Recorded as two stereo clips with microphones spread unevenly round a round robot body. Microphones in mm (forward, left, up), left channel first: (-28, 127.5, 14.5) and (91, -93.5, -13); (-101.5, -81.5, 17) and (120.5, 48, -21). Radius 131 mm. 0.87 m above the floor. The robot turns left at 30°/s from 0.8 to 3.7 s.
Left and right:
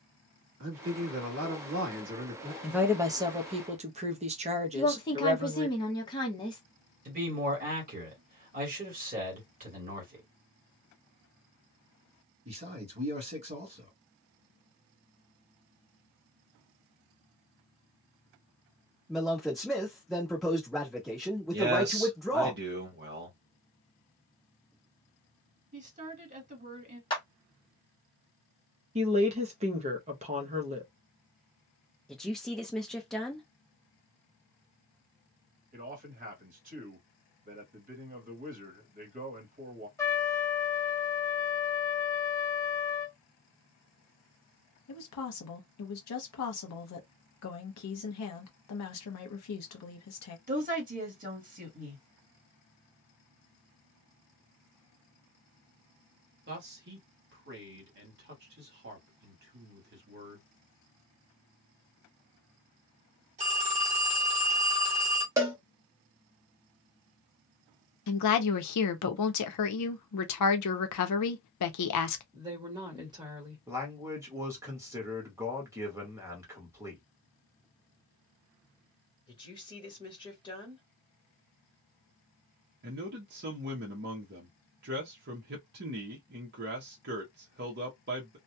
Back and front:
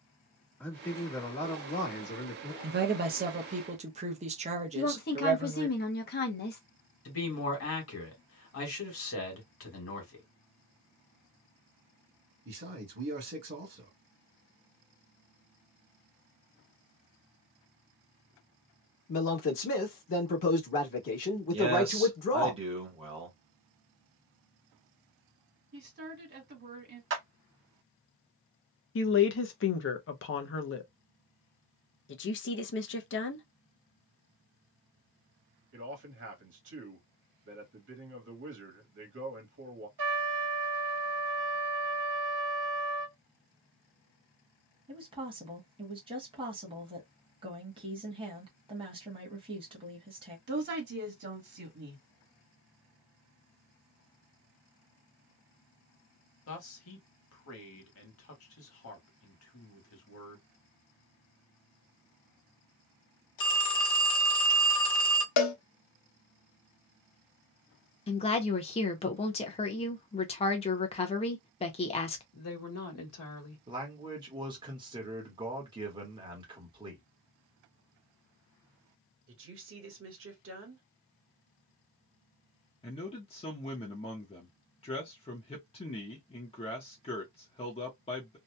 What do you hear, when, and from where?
0.6 s a man speaking: 60° right, 1.3 m; by 2.5 s 115° right, 1.3 m
2.6 s a woman speaking: 15° left, 0.7 m; by 5.8 s 15° right, 0.7 m
4.8 s a woman speaking: 175° right, 0.7 m
7.0 s a man speaking: 115° right, 1.5 m
12.4 s a man speaking: 10° right, 1.7 m
19.1 s a man speaking: 150° right, 1.2 m
21.5 s a man speaking: 30° right, 0.8 m
25.7 s a woman speaking: 10° right, 1.6 m
27.1 s a clap: 45° left, 1.0 m
28.9 s a woman speaking: 115° right, 0.6 m
32.1 s a woman speaking: 145° right, 0.5 m
35.7 s a man speaking: 10° right, 1.4 m
40.0 s a trumpet: 40° left, 1.1 m
44.9 s a woman speaking: 95° left, 0.9 m
50.5 s a woman speaking: 10° right, 1.5 m
56.5 s a man speaking: 110° right, 1.2 m
63.4 s a phone ringing: 130° right, 1.0 m
65.4 s a cowbell: 145° right, 0.8 m
68.1 s a woman speaking: 140° left, 0.6 m
72.3 s a woman speaking: 130° right, 1.3 m
73.7 s a man speaking: 5° right, 1.1 m
79.3 s a woman speaking: 45° left, 1.4 m
82.8 s a man speaking: 80° right, 0.7 m